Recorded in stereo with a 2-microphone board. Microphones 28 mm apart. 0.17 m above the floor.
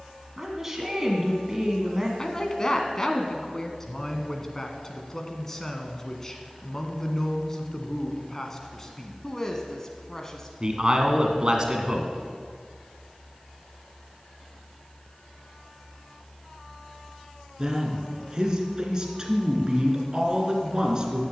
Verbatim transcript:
Unashamed of being a man. I like that. That would be queer. His mind went back to the clucking sounds which, among the gnomes of the moon, passed for speed. Who is this precious? The Isle of Blasted Hope. Then his face too beamed all at once with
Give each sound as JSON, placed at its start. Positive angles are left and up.
{"t": 0.4, "sound": "a woman speaking", "side_deg": -15, "distance_m": 1.5}
{"t": 2.2, "sound": "a woman speaking", "side_deg": 25, "distance_m": 1.3}
{"t": 3.8, "sound": "a man speaking", "side_deg": 15, "distance_m": 1.6}
{"t": 9.2, "sound": "a woman speaking", "side_deg": 20, "distance_m": 1.1}
{"t": 10.6, "sound": "a man speaking", "side_deg": -30, "distance_m": 1.5}
{"t": 17.6, "sound": "a man speaking", "side_deg": -30, "distance_m": 2.5}